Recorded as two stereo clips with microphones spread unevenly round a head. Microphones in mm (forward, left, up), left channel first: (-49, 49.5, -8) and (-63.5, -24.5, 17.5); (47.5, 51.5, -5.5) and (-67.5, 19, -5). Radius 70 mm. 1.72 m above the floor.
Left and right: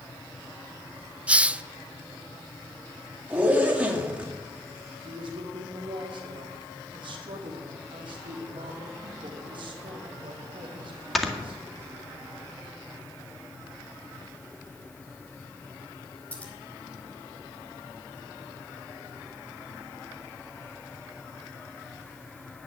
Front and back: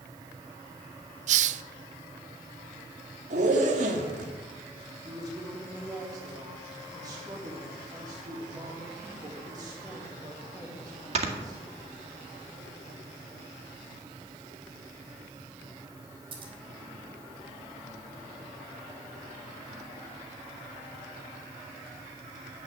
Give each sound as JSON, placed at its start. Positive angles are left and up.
{"t": 1.3, "sound": "a hiss", "azimuth_deg": -165, "distance_m": 0.5}
{"t": 3.3, "sound": "a zipper", "azimuth_deg": -160, "distance_m": 2.0}
{"t": 5.0, "sound": "a woman speaking", "azimuth_deg": -100, "distance_m": 2.5}
{"t": 11.2, "sound": "snoring", "azimuth_deg": 180, "distance_m": 2.0}
{"t": 16.3, "sound": "scissors", "azimuth_deg": 160, "distance_m": 3.5}